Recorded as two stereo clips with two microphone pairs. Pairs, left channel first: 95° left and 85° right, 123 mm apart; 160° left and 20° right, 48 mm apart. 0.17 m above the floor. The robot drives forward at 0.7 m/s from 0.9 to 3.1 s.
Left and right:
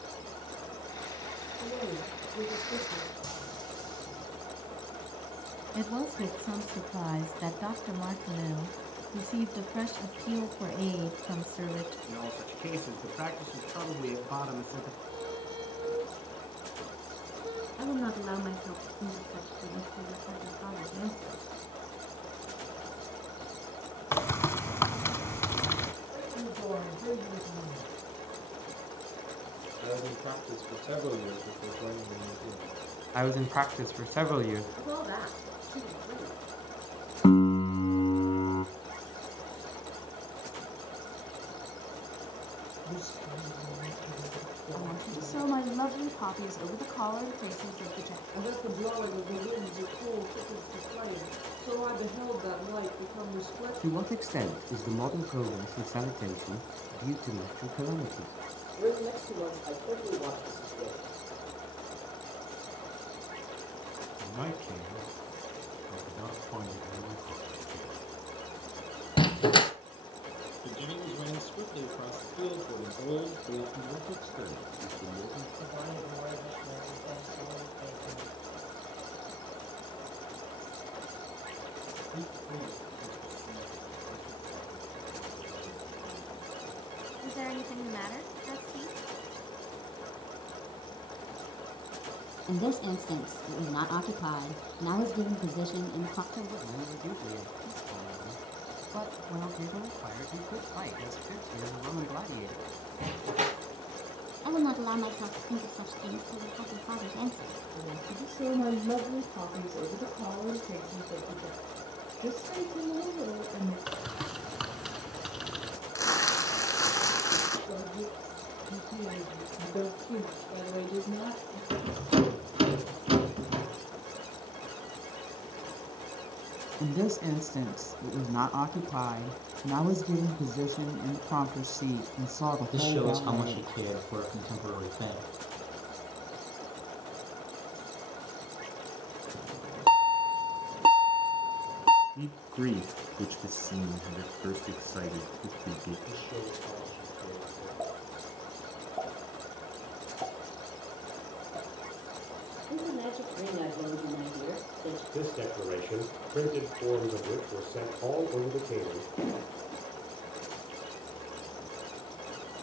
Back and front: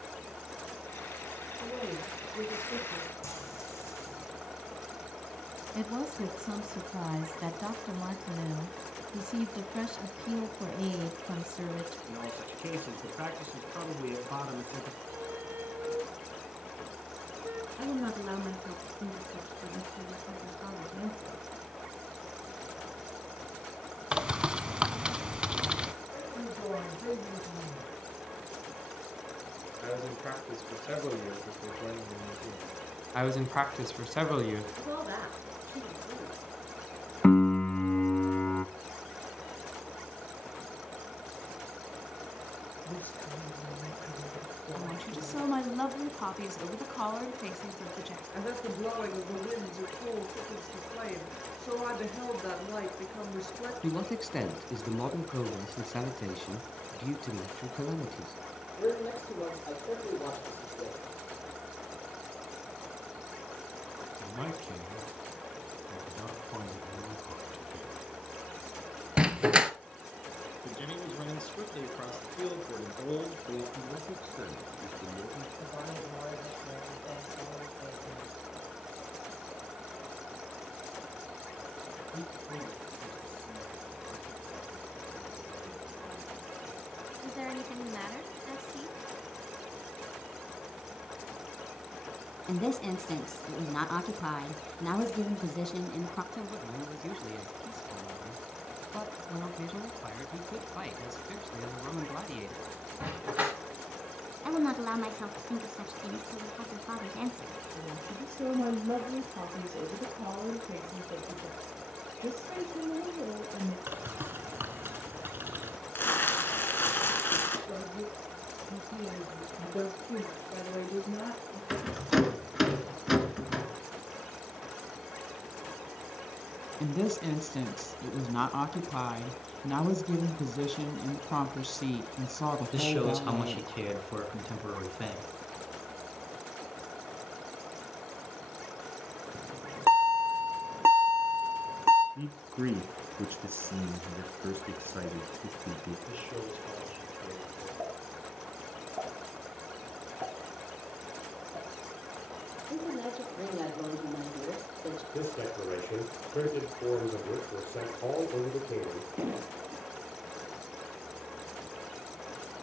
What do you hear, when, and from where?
1.6 s a woman speaking: 40° left, 3.5 m; by 3.1 s 55° left, 3 m
3.2 s frying: 150° left, 4 m
5.7 s a woman speaking: 45° right, 1.0 m
12.1 s a man speaking: 25° right, 1.8 m
15.1 s a squeak: 55° right, 0.6 m
17.8 s a woman speaking: 15° left, 1.7 m
24.1 s a bird: 35° left, 0.5 m
26.1 s a woman speaking: 150° right, 7.5 m
29.8 s a man speaking: 120° right, 3.5 m
33.1 s a man speaking: 90° right, 1.1 m
34.8 s a woman speaking: 30° right, 3 m
37.2 s a piano: 105° left, 0.6 m
42.9 s a woman speaking: 115° left, 3.5 m
44.7 s a woman speaking: 75° left, 1.4 m
48.3 s a woman speaking: 120° right, 3 m
53.8 s a man speaking: 125° right, 1.1 m
58.8 s a man speaking: 150° right, 7 m
64.2 s a man speaking: 50° right, 1.7 m
69.2 s a dog barking: 50° left, 1.1 m
70.7 s a man speaking: 100° left, 2.0 m
73.8 s a man speaking: 50° right, 1.8 m
75.6 s a man speaking: 110° right, 4.5 m
82.1 s a man speaking: 125° right, 6 m
87.2 s a woman speaking: 35° left, 1.0 m
92.5 s a woman speaking: 85° left, 1.3 m
96.3 s a man speaking: 100° right, 1.2 m
103.0 s a dog barking: 75° right, 5 m
104.5 s a woman speaking: 80° right, 1.4 m
107.7 s a woman speaking: 25° right, 3.5 m
113.9 s a bird: 5° right, 1.1 m
116.0 s crumpling: 150° left, 2 m
117.7 s a man speaking: 45° left, 6 m
120.0 s a woman speaking: 135° left, 3.5 m
121.7 s a rattle: 105° right, 2.5 m
126.8 s a woman speaking: 120° right, 1.2 m
132.7 s a man speaking: 110° right, 2 m
139.3 s a bell: 45° right, 2 m
142.2 s a man speaking: 25° right, 1.7 m
146.1 s a man speaking: 40° left, 5 m
147.8 s a pop: 20° right, 1.4 m
152.7 s a woman speaking: 90° right, 6 m
155.1 s a man speaking: 160° right, 6 m
159.2 s an explosion: 25° left, 1.1 m